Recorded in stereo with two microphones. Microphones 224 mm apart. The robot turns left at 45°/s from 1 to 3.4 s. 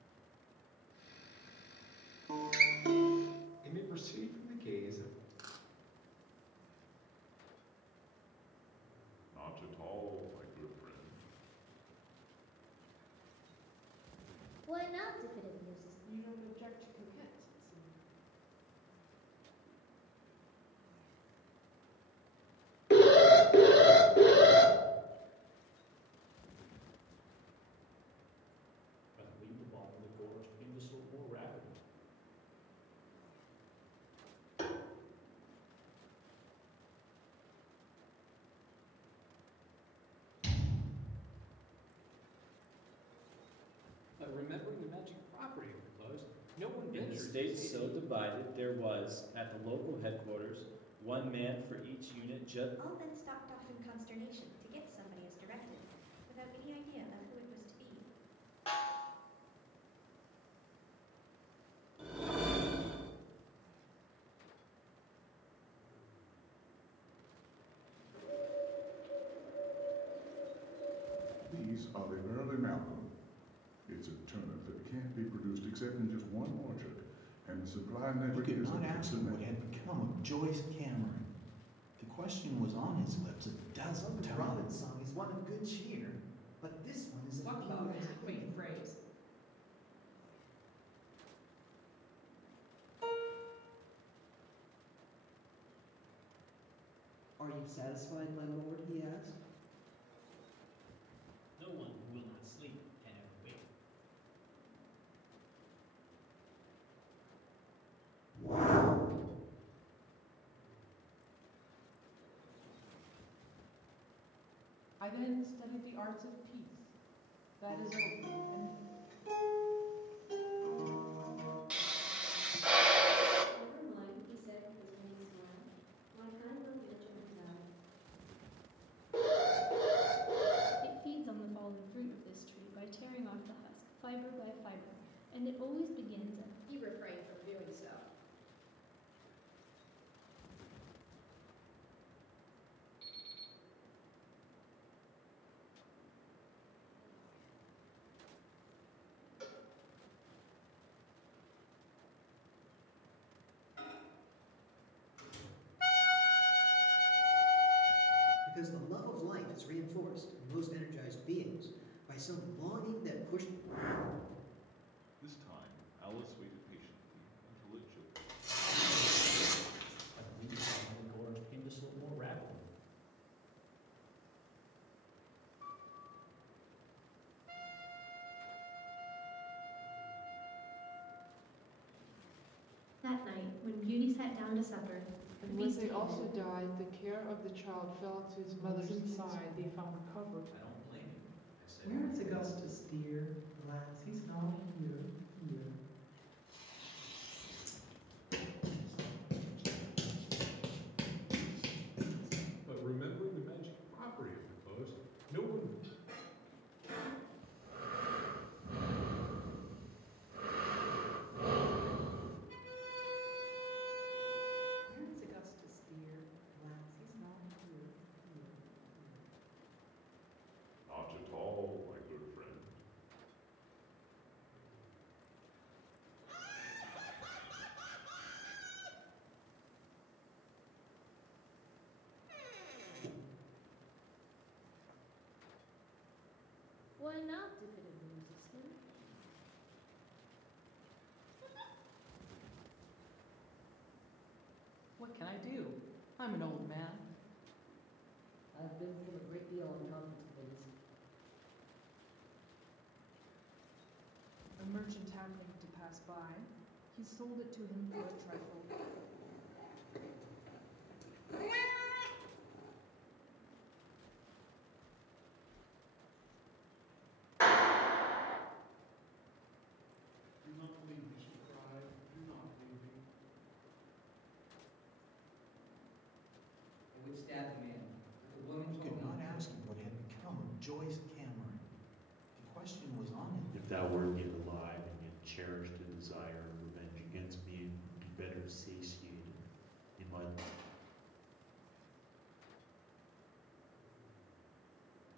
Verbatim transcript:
He may proceed from the gaze of... Not at all, my good friend. Why not, if it amuses you? You don't object to croquettes, it seems. I can leave the bottom of the gorge and the slope more rapidly. Uh, remembering the magic property of the clothes, no one In the state so divided, there was, at the local headquarters, one man for each unit just... All then stalked off in consternation to get somebody as directed, without any idea of who it was to be. These are the early Malcolm. It's a turnip that can't be produced except in just one orchard, and the supply never Look, is not asking what had become of Joyce Cameron. The question was on his lips a dozen times. Robin's song is one of good cheer, but this one is a Talk about a quaint phrase. Are you satisfied, my lord? He asked. No one who will not sleep can ever wake. I then studied the arts of peace. That is over. And never mind, he said with his winning smile. My kind little gentleman died. It feeds on the fallen fruit of this tree by tearing off the husk, fiber by fiber, and it always begins at... He refrained from doing so. Because the love of life is reinforced in most energized beings by some longing that pushed... This time, Alice waited patiently until it choked. I believe the bottom of the gorge began to slope more rapidly. That night, when Beauty sat down to supper, and when they also died, the care of the child fell to his mother's side. They found cover. I don't blame you. I said, where's Augustus, dear? Alas, he's not here. Here. But remembering the magic property of the clothes, no one... Not at all, my good friend. Why not, if it amuses him? What can I do? I'm an old man. I've been through a great deal on conference committees. A merchant happening to pass by, he sold it to him for a trifle. Do not leave me, she cried. Do not leave me. I would stab the man. The woman you could not ask him what had become of Joyce Cameron. The question was on him. If thou wert yet alive and yet cherished a desire of revenge against me, it would be better satiated in my...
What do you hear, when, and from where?
2.3 s a guitar: 35° right, 0.6 m; by 3.3 s 80° right, 0.6 m
3.6 s a man speaking: 60° left (ahead or behind), 2.5 m
5.3 s a dropped coin: 15° right (ahead or behind), 0.6 m
9.3 s a man speaking: 5° left (ahead or behind), 1.0 m
14.7 s a woman speaking: centre (ahead or behind), 0.7 m
16.1 s a woman speaking: 20° left (ahead or behind), 1.0 m
22.9 s an alarm: 50° left (ahead or behind), 0.6 m
29.2 s a man speaking: 40° left (ahead or behind), 1.7 m
34.6 s tapping: 30° left (ahead or behind), 1.5 m
40.4 s a thud: 35° left (ahead or behind), 3 m
44.2 s a man speaking: 40° right (ahead or behind), 0.9 m
46.9 s a man speaking: 35° right (ahead or behind), 0.8 m
52.8 s a woman speaking: 40° right (ahead or behind), 1.1 m
58.7 s a snare drum: 25° left (ahead or behind), 1.3 m
62.0 s a whoosh: 5° right (ahead or behind), 0.6 m
68.1 s a bird: 65° left (ahead or behind), 1.3 m
71.5 s a man speaking: 15° right (ahead or behind), 0.8 m
78.3 s a man speaking: 30° right (ahead or behind), 0.9 m
84.0 s a man speaking: 15° left (ahead or behind), 1.2 m
87.4 s a woman speaking: 45° left (ahead or behind), 1.1 m
93.0 s a piano: 25° right (ahead or behind), 1.1 m
97.4 s a woman speaking: 30° left (ahead or behind), 0.8 m
101.6 s a man speaking: 25° right (ahead or behind), 2.5 m
108.3 s a whoosh: 30° left (ahead or behind), 0.8 m
115.0 s a woman speaking: 20° left (ahead or behind), 0.8 m
117.7 s a guitar: 55° right (ahead or behind), 1.5 m
121.7 s a pop: 5° right (ahead or behind), 0.5 m
123.5 s a woman speaking: 25° left (ahead or behind), 2 m
129.1 s an alarm: 20° left (ahead or behind), 1.5 m
130.8 s a woman speaking: 20° left (ahead or behind), 0.7 m
136.7 s a woman speaking: 55° left (ahead or behind), 1.6 m
143.0 s an alarm clock: 50° left (ahead or behind), 1.5 m
149.4 s a cowbell: 5° right (ahead or behind), 1.3 m
153.8 s a microwave: 75° left (ahead or behind), 3 m
155.8 s a trumpet: 40° left (ahead or behind), 0.6 m
158.5 s a man speaking: 45° left (ahead or behind), 1.1 m
163.6 s a whoosh: 75° left (ahead or behind), 0.9 m
165.2 s a man speaking: 15° right (ahead or behind), 0.7 m
168.2 s tearing paper: 15° left (ahead or behind), 1.0 m
170.2 s a man speaking: 35° left (ahead or behind), 1.5 m
175.6 s a piano: 80° left, 2.5 m
177.5 s a trumpet: 40° right (ahead or behind), 0.6 m
183.0 s a woman speaking: 45° right (ahead or behind), 1.3 m
185.4 s a woman speaking: centre (ahead or behind), 1.2 m
188.6 s a woman speaking: 10° right (ahead or behind), 1.4 m
190.5 s a man speaking: 15° left (ahead or behind), 3 m
191.8 s a woman speaking: 55° left (ahead or behind), 2.5 m
196.2 s tearing paper: 25° left (ahead or behind), 0.7 m
197.7 s footsteps: 75° left (ahead or behind), 1.8 m; by 202.5 s 35° right (ahead or behind), 1.7 m
202.7 s a man speaking: 20° left (ahead or behind), 1.4 m
205.8 s a squeak: 45° left (ahead or behind), 2.5 m
207.4 s breathing: 45° right (ahead or behind), 0.6 m
212.5 s a violin: 60° left (ahead or behind), 2 m
214.9 s a woman speaking: 45° right (ahead or behind), 1.0 m
220.8 s a man speaking: 30° right (ahead or behind), 1.5 m
226.2 s laughter: 30° left (ahead or behind), 1.3 m
232.3 s a squeak: 45° right (ahead or behind), 0.5 m
237.0 s a woman speaking: 5° left (ahead or behind), 0.6 m
241.4 s a giggle: 20° right (ahead or behind), 0.7 m
245.0 s a woman speaking: 15° left (ahead or behind), 0.6 m
248.5 s a man speaking: 25° left (ahead or behind), 0.9 m
254.6 s a woman speaking: 15° right (ahead or behind), 0.6 m
257.9 s a cat meowing: 45° left (ahead or behind), 0.6 m
264.0 s footsteps: 70° left (ahead or behind), 1.9 m; by 267.0 s 15° right (ahead or behind), 0.8 m
267.4 s a clap: 10° left (ahead or behind), 2.5 m
270.4 s a man speaking: 65° left (ahead or behind), 2 m
276.9 s a man speaking: 75° left (ahead or behind), 2.5 m
278.7 s a man speaking: centre (ahead or behind), 1.4 m
283.5 s a man speaking: 40° right (ahead or behind), 0.9 m
290.4 s a gunshot: 20° right (ahead or behind), 0.8 m